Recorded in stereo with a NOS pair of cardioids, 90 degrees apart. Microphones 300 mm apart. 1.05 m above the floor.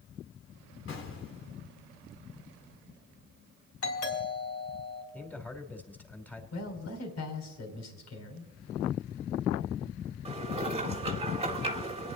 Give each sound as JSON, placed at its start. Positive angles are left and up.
{"t": 0.9, "sound": "an explosion", "azimuth_deg": 45, "distance_m": 3.0}
{"t": 3.8, "sound": "a doorbell", "azimuth_deg": 50, "distance_m": 4.5}
{"t": 5.1, "sound": "a man speaking", "azimuth_deg": 5, "distance_m": 3.0}
{"t": 6.5, "sound": "a man speaking", "azimuth_deg": 60, "distance_m": 4.5}
{"t": 10.2, "sound": "dishes clattering", "azimuth_deg": -20, "distance_m": 1.9}